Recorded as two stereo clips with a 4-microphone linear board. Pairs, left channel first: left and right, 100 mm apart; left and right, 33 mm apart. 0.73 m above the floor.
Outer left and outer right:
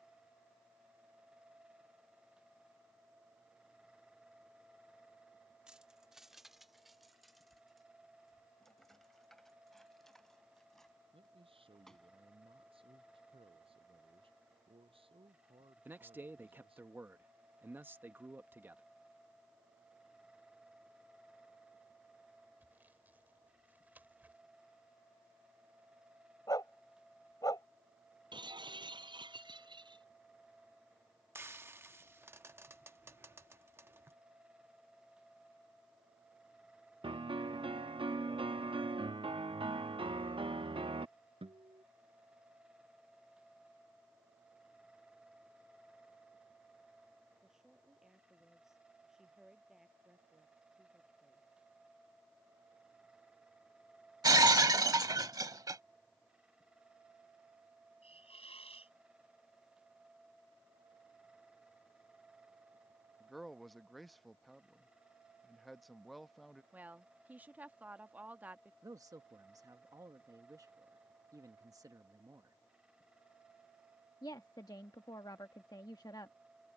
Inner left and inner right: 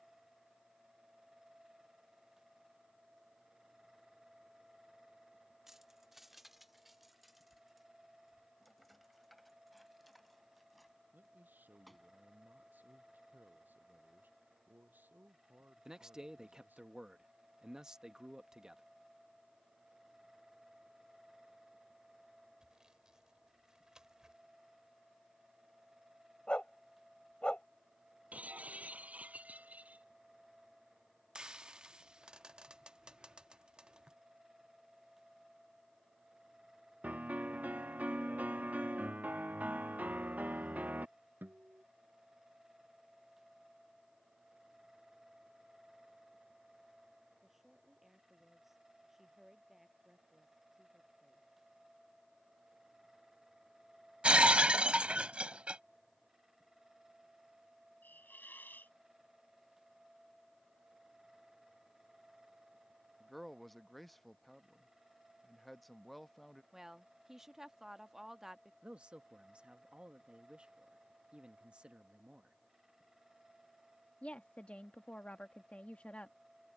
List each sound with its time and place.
5.7 s keys jangling: 10° right (ahead or behind); by 12.1 s 5° left (ahead or behind)
11.1 s a man speaking: 65° right (ahead or behind)
15.8 s a man speaking: 20° right (ahead or behind)
22.6 s sawing: 15° right (ahead or behind)
26.5 s a dog barking: 40° left (ahead or behind)
28.3 s breaking glass: 50° right (ahead or behind)
31.4 s frying: 25° right (ahead or behind)
37.0 s a piano: 60° right (ahead or behind)
41.4 s a guitar: 70° right (ahead or behind)
47.4 s a woman speaking: 5° right (ahead or behind)
54.2 s breaking glass: 40° right (ahead or behind)
58.0 s a hiss: 80° left
63.2 s a man speaking: centre (ahead or behind)
66.7 s a woman speaking: 15° right (ahead or behind)
68.8 s a man speaking: 35° right (ahead or behind)
74.2 s a woman speaking: 40° left (ahead or behind)